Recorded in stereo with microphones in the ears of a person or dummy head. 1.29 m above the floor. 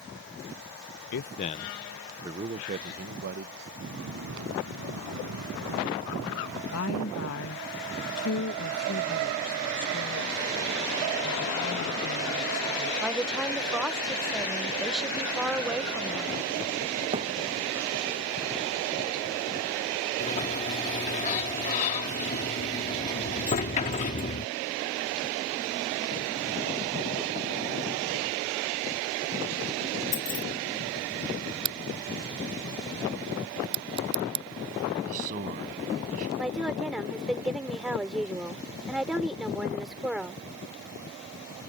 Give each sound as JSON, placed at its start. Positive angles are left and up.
{"t": 1.1, "sound": "a man speaking", "side_deg": 55}
{"t": 3.8, "sound": "snoring", "side_deg": -65}
{"t": 6.7, "sound": "a woman speaking", "side_deg": 70}
{"t": 13.0, "sound": "a woman speaking", "side_deg": -5}
{"t": 17.1, "sound": "a thud", "side_deg": -35}
{"t": 20.2, "sound": "a sliding door", "side_deg": 40}
{"t": 30.1, "sound": "keys jangling", "side_deg": 35}
{"t": 31.6, "sound": "a crack", "side_deg": -30}
{"t": 35.0, "sound": "a man speaking", "side_deg": -45}
{"t": 36.4, "sound": "a woman speaking", "side_deg": -5}